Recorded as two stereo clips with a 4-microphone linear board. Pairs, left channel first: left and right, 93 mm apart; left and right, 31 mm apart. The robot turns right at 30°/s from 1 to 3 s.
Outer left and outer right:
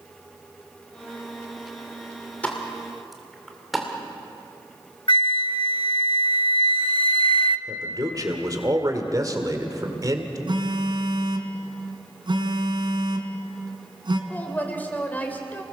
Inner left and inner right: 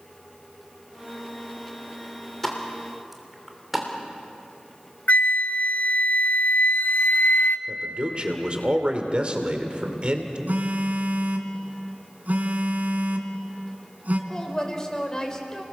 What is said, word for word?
Cappadocia was already desolated from end. Cold weather's so nice. Don't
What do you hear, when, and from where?
2.4 s a pop: 15° left (ahead or behind), 2.5 m; by 3.9 s centre (ahead or behind), 2.5 m
5.1 s a flute: 75° left (ahead or behind), 0.7 m
7.7 s a man speaking: 40° right (ahead or behind), 2.5 m
10.5 s a phone buzzing: 60° right (ahead or behind), 1.9 m
14.3 s a woman speaking: 20° left (ahead or behind), 3 m